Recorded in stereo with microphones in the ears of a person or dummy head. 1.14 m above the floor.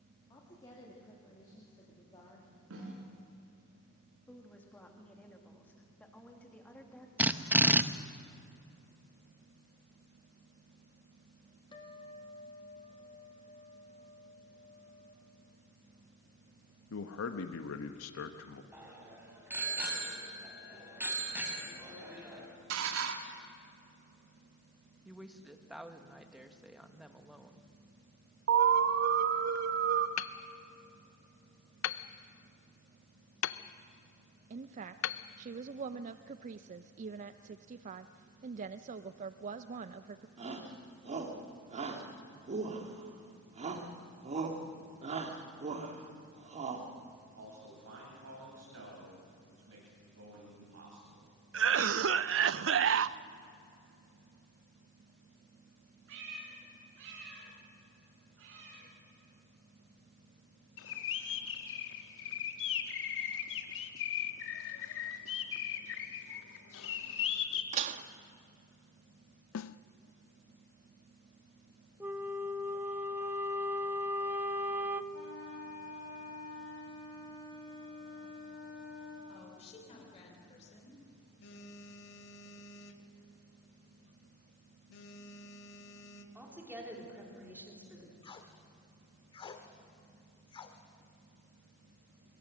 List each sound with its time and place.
0.3 s a woman speaking: 20° left (ahead or behind), 2.5 m
2.7 s a snare drum: 85° right, 9.5 m
4.3 s a woman speaking: 10° left (ahead or behind), 2.5 m
7.2 s a drill: 10° right (ahead or behind), 0.8 m
11.7 s a guitar: 25° left (ahead or behind), 1.8 m
16.9 s a man speaking: 80° left, 1.0 m
18.7 s a bicycle bell: 10° right (ahead or behind), 5 m
22.7 s dishes clattering: 85° right, 1.7 m
25.1 s a woman speaking: 5° right (ahead or behind), 1.2 m
28.5 s an alarm: 60° right (ahead or behind), 1.1 m
30.2 s hammering: 70° left (ahead or behind), 0.6 m
34.5 s a woman speaking: 50° right (ahead or behind), 0.6 m
40.4 s a shout: 35° right (ahead or behind), 2 m
47.4 s a man speaking: 70° right (ahead or behind), 8 m
51.5 s a cough: 60° right (ahead or behind), 0.6 m
56.1 s a cat meowing: 80° right, 8 m
60.8 s a bird: 80° left, 1.3 m
67.7 s dishes clattering: 40° right (ahead or behind), 0.9 m
69.5 s a snare drum: 85° left, 0.5 m
72.0 s a flute: 15° right (ahead or behind), 0.7 m
75.1 s a flute: 85° left, 7.5 m
79.3 s a woman speaking: 35° left (ahead or behind), 3.5 m
81.4 s a phone buzzing: 65° left (ahead or behind), 1.9 m
86.3 s a woman speaking: 15° right (ahead or behind), 3.5 m
88.2 s tape being pulled: 25° left (ahead or behind), 1.2 m